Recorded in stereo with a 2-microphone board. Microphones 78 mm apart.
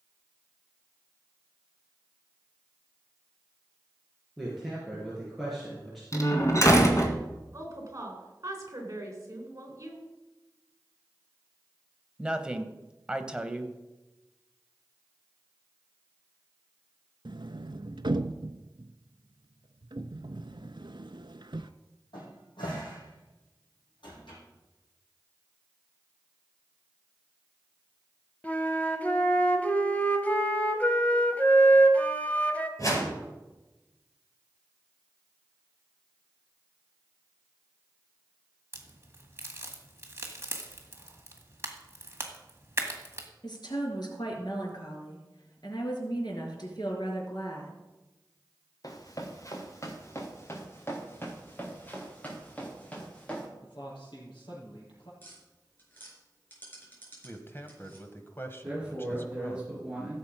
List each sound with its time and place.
4.4 s a man speaking: centre (ahead or behind), 3.5 m
6.1 s a door slam: 40° left (ahead or behind), 1.7 m
7.5 s a woman speaking: 40° right (ahead or behind), 3 m
12.2 s a woman speaking: 10° right (ahead or behind), 0.9 m
17.2 s a sliding door: 85° right, 0.6 m
22.1 s a cupboard door: 85° left, 5.5 m
28.4 s a flute: 20° left (ahead or behind), 1.0 m
32.8 s a whoosh: 45° left (ahead or behind), 6 m
38.7 s a crack: 30° right (ahead or behind), 1.7 m
43.4 s a woman speaking: 65° left (ahead or behind), 3.5 m
48.8 s running footsteps: 50° left (ahead or behind), 2.5 m; by 53.5 s 15° left (ahead or behind), 4.5 m
53.6 s a man speaking: 75° left (ahead or behind), 5.5 m
55.2 s tapping: 25° left (ahead or behind), 5 m
57.2 s a man speaking: 30° left (ahead or behind), 1.3 m
58.6 s a man speaking: 15° right (ahead or behind), 4.5 m